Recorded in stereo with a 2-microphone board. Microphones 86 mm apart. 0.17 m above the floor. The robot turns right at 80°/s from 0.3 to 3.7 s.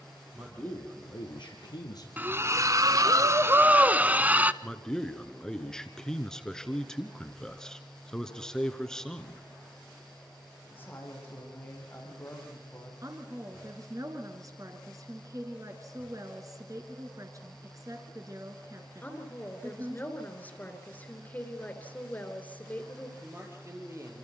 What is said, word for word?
My dear young lady, she came My dear young lady, she came especially to confess, so as to save her son. Silent remained unbroken for On the whole, there was no one of the Spartacus whom Katie liked so well as sedate little Gretchen, except the dear old captain. On the whole, there was no one of the Spartacus whom Katie liked so well as sedate little Mark in the inn.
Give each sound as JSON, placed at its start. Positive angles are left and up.
{"t": 0.3, "sound": "a man speaking", "azimuth_deg": -10, "distance_m": 4.5}
{"t": 2.2, "sound": "a splash", "azimuth_deg": -150, "distance_m": 0.6}
{"t": 4.6, "sound": "a man speaking", "side_deg": 5, "distance_m": 1.8}
{"t": 10.7, "sound": "a woman speaking", "side_deg": 25, "distance_m": 8.5}
{"t": 13.0, "sound": "a woman speaking", "side_deg": -45, "distance_m": 3.0}
{"t": 19.0, "sound": "a woman speaking", "side_deg": 20, "distance_m": 3.0}
{"t": 23.2, "sound": "a man speaking", "side_deg": -35, "distance_m": 4.5}